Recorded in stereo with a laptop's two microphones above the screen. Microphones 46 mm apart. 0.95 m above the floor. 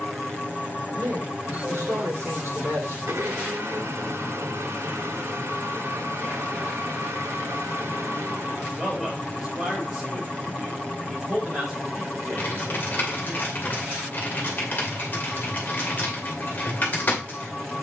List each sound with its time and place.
0.9 s a man speaking: 65° right (ahead or behind), 3.5 m
3.1 s a blender: 65° right (ahead or behind), 1.6 m
8.8 s a man speaking: 10° right (ahead or behind), 4 m
12.4 s typing on a keyboard: 35° left (ahead or behind), 2.5 m